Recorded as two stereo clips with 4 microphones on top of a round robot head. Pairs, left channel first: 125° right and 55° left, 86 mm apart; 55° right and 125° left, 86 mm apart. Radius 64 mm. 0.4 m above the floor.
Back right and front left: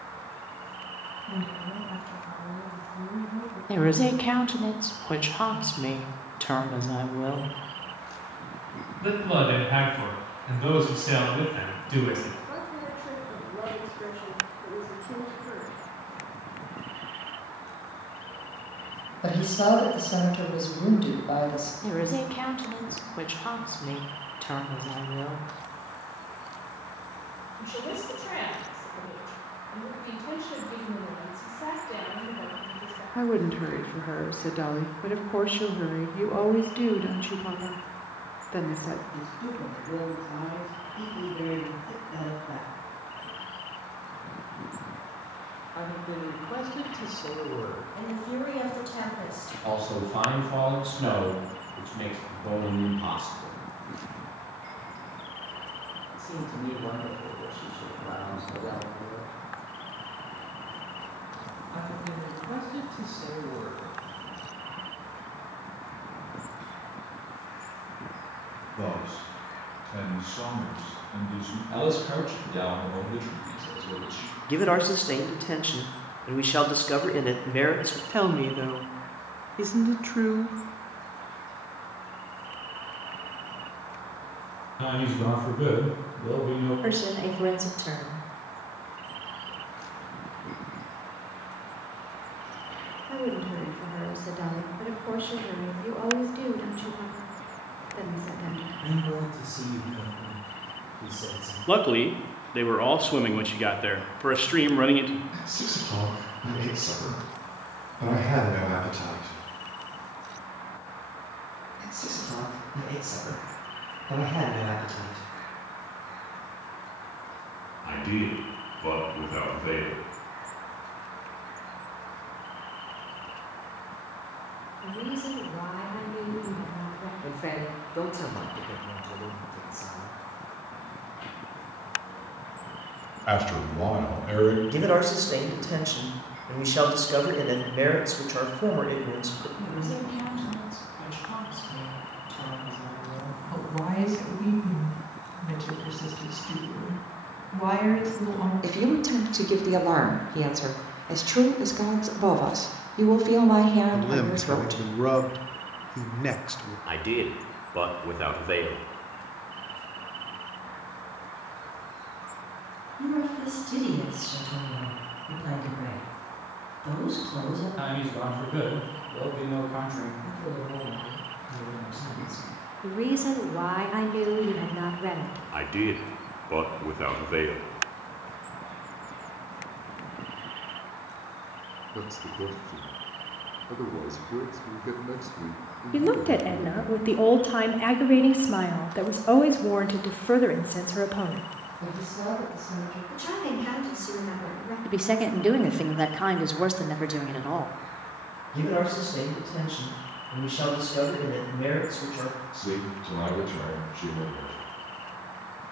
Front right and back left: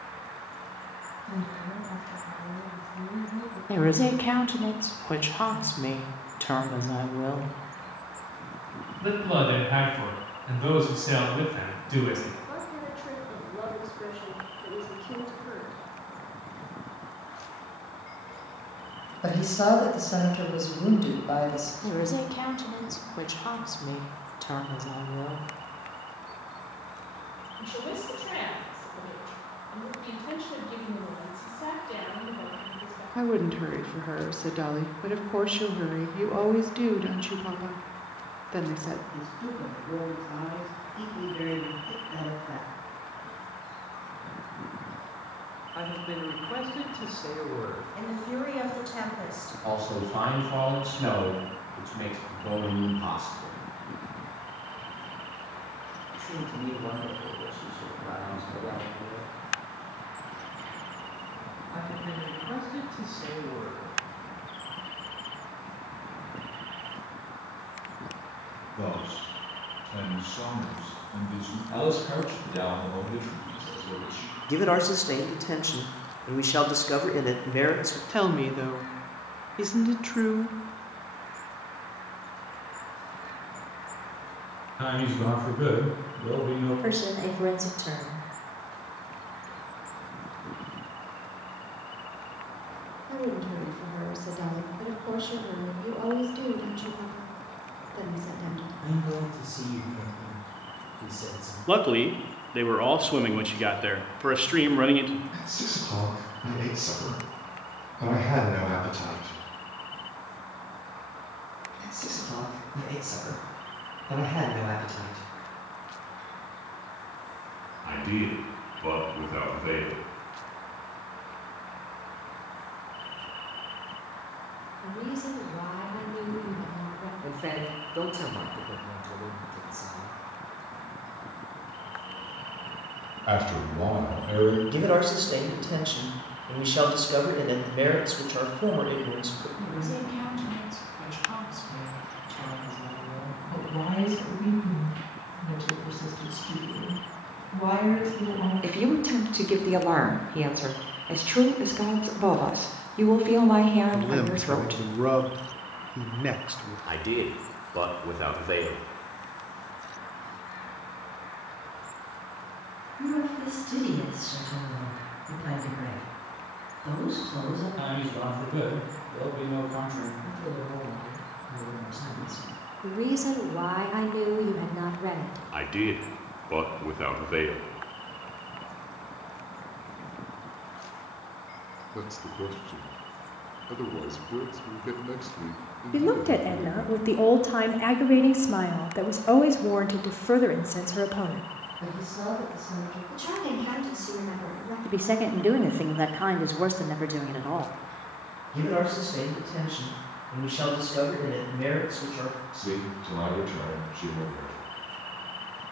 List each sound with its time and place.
1.3 s a woman speaking: 75° left, 3 m
3.7 s a woman speaking: 80° right, 0.8 m
9.0 s a man speaking: 85° left, 3.5 m
12.5 s a woman speaking: 25° left, 1.4 m
19.2 s a woman speaking: 110° right, 2 m
21.8 s a woman speaking: 60° right, 1.0 m
27.6 s a woman speaking: 70° right, 1.7 m
33.1 s a woman speaking: 170° right, 0.9 m
39.1 s a man speaking: 140° right, 5 m
45.7 s a man speaking: 125° right, 1.3 m
48.0 s a woman speaking: 135° right, 2.5 m
49.6 s a man speaking: 75° left, 3.5 m
56.2 s a man speaking: 175° right, 4.5 m
61.7 s a man speaking: 50° left, 3.5 m
68.7 s a man speaking: 35° right, 1.9 m
71.7 s a man speaking: 10° left, 3.5 m
74.5 s a man speaking: 70° right, 1.0 m
78.1 s a woman speaking: 60° left, 0.8 m
84.8 s a man speaking: 135° right, 4 m
86.8 s a woman speaking: 95° left, 1.5 m
93.1 s a woman speaking: 120° left, 1.6 m
98.8 s a man speaking: 100° left, 1.8 m
101.7 s a man speaking: straight behind, 0.8 m
105.3 s a man speaking: 65° left, 3 m
111.8 s a man speaking: 75° left, 2.5 m
117.8 s a man speaking: 175° right, 3 m
124.8 s a woman speaking: 65° right, 1.7 m
127.2 s a man speaking: straight behind, 1.2 m
133.3 s a man speaking: 145° left, 1.8 m
134.7 s a man speaking: 105° left, 1.6 m
139.6 s a woman speaking: 145° right, 3.5 m
143.5 s a woman speaking: 35° right, 3 m
148.6 s a woman speaking: 65° left, 1.2 m
153.9 s a man speaking: 170° left, 0.7 m
156.9 s a man speaking: 105° left, 1.1 m
163.0 s a woman speaking: 50° left, 5.5 m
167.8 s a man speaking: 130° left, 2.5 m
170.2 s a man speaking: 135° right, 4.5 m
172.8 s a woman speaking: 110° left, 1.1 m
175.5 s a man speaking: 70° left, 1.0 m
181.9 s a man speaking: 35° left, 1.0 m
185.9 s a woman speaking: 80° right, 0.8 m
191.8 s a woman speaking: 55° left, 4 m
193.1 s a woman speaking: 165° left, 5.5 m
194.8 s a woman speaking: 120° left, 0.8 m
198.5 s a man speaking: 160° right, 2.5 m
202.5 s a man speaking: 155° right, 4 m